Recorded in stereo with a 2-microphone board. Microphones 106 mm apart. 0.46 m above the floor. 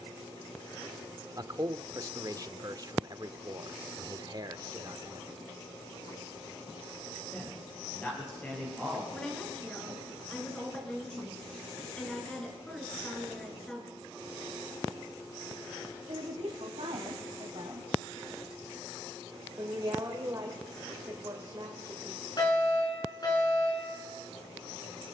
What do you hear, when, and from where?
1.4 s a man speaking: 40° right (ahead or behind), 0.8 m
7.3 s a man speaking: 15° left (ahead or behind), 10 m
9.1 s a woman speaking: 10° left (ahead or behind), 5.5 m
16.1 s a woman speaking: 75° right (ahead or behind), 3 m
19.6 s a woman speaking: 35° right (ahead or behind), 2 m
22.4 s a fire alarm: 40° left (ahead or behind), 9.5 m